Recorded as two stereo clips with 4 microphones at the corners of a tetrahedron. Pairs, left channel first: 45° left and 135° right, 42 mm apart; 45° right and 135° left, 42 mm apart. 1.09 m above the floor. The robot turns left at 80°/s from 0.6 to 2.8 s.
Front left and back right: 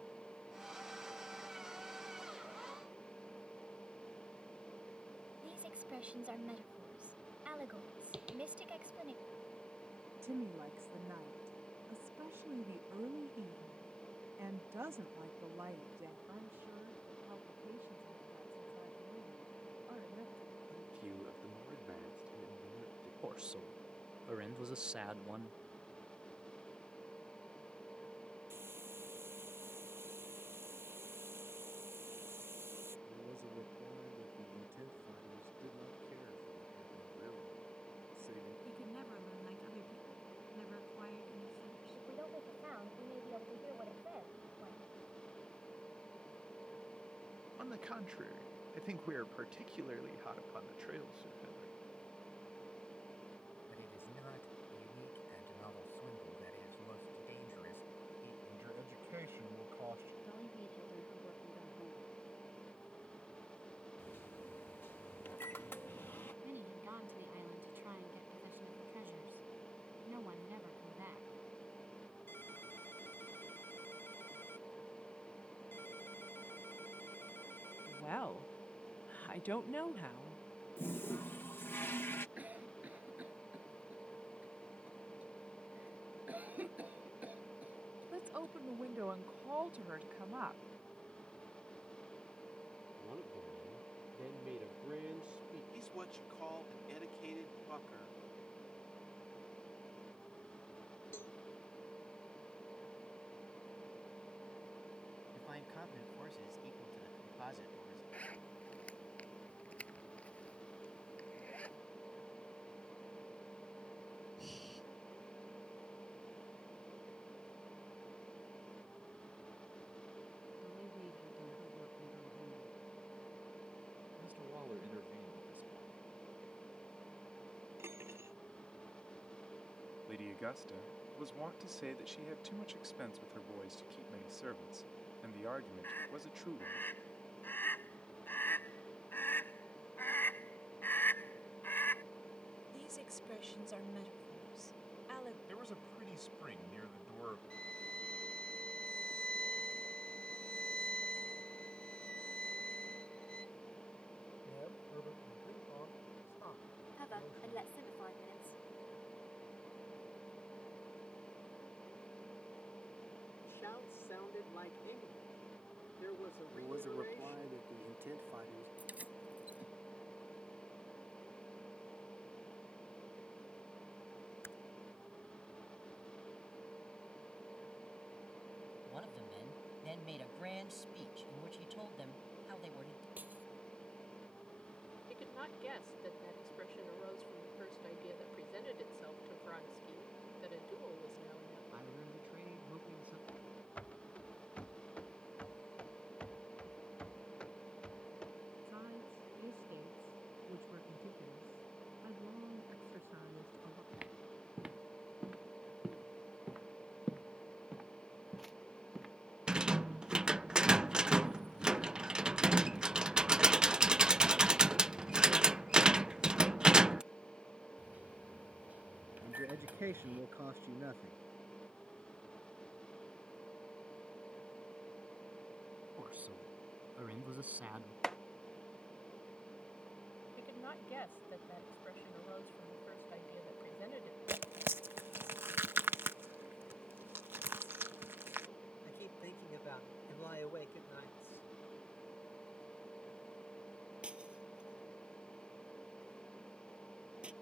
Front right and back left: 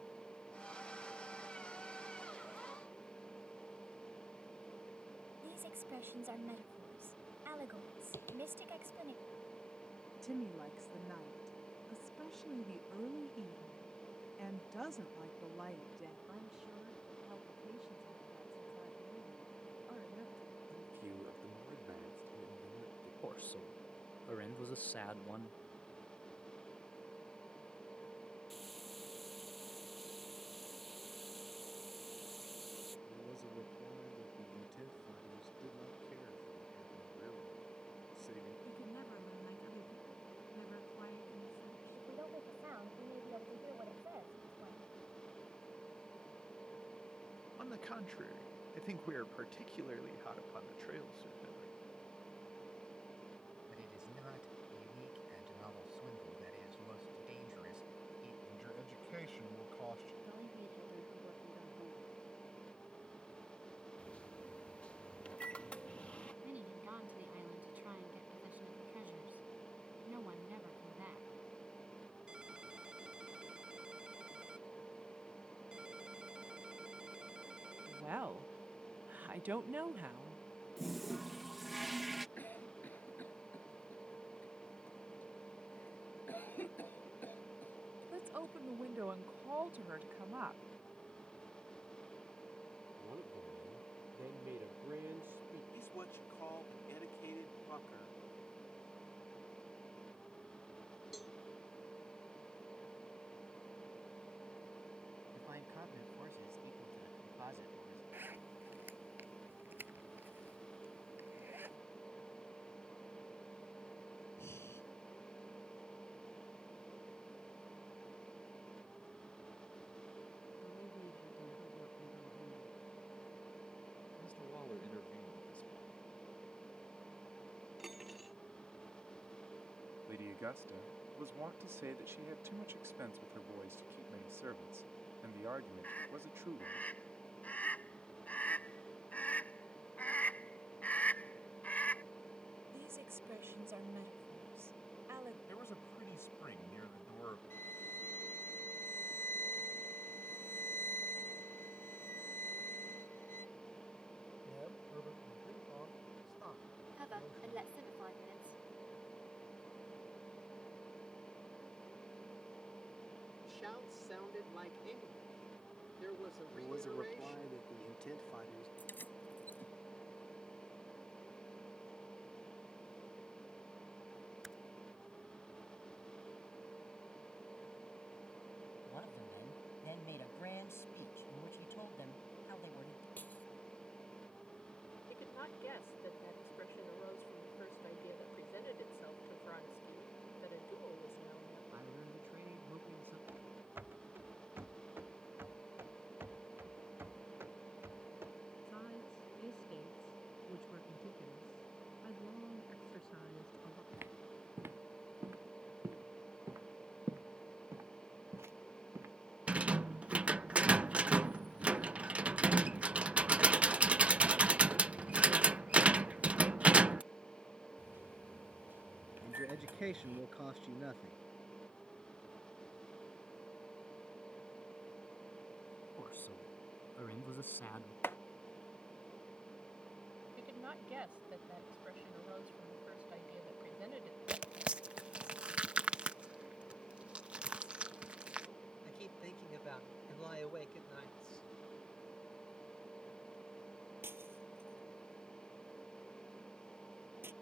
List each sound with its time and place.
5.4 s a woman speaking: 165° left
8.1 s tapping: 65° right
10.2 s a woman speaking: 125° right
16.3 s a woman speaking: 150° right
20.7 s a man speaking: 165° left
23.2 s a man speaking: 75° right
28.5 s frying: 130° right
33.1 s a man speaking: 125° right
38.6 s a woman speaking: 40° right
42.0 s a woman speaking: 160° left
47.6 s a man speaking: 100° right
53.7 s a man speaking: 65° left
58.4 s a man speaking: 125° right
60.2 s a woman speaking: 100° left
64.0 s a microwave: 20° left
66.4 s a woman speaking: 170° right
72.3 s a ringtone: 70° left
77.9 s a woman speaking: 90° left
80.8 s a toilet flushing: 50° left
82.4 s a cough: 85° right
88.1 s a woman speaking: straight behind
93.0 s a man speaking: 165° left
95.7 s a man speaking: 30° right
101.1 s a cowbell: 50° left
105.3 s a man speaking: 140° left
108.1 s a zipper: 100° left
114.4 s breathing: 45° right
120.6 s a woman speaking: 60° right
124.2 s a man speaking: 95° right
127.8 s cutlery clinking: 135° right
130.1 s a man speaking: 145° left
135.8 s a scream: 10° left
142.7 s a woman speaking: 130° left
145.5 s a man speaking: 35° right
147.5 s a violin: 20° right
154.4 s a man speaking: 45° left
156.9 s a woman speaking: 80° left
163.4 s a woman speaking: 50° left
166.5 s a man speaking: 115° right
168.8 s keys jangling: 85° right
174.4 s typing on a keyboard: 45° left
178.9 s a man speaking: 45° right
183.2 s breaking glass: 85° right
185.1 s a woman speaking: 30° right
191.7 s a man speaking: 170° left
193.3 s running footsteps: 100° left; by 198.3 s 115° left
198.7 s a woman speaking: 115° right
203.9 s footsteps: 160° left; by 209.1 s 130° left
209.5 s a rattle: 170° left
217.8 s a microwave: 175° left
219.2 s a man speaking: 145° right
226.0 s a man speaking: 85° right
228.0 s chopping: 30° right
230.4 s a woman speaking: 80° left
234.3 s tearing paper: 160° right
238.8 s a man speaking: 30° left
244.0 s breaking glass: 160° left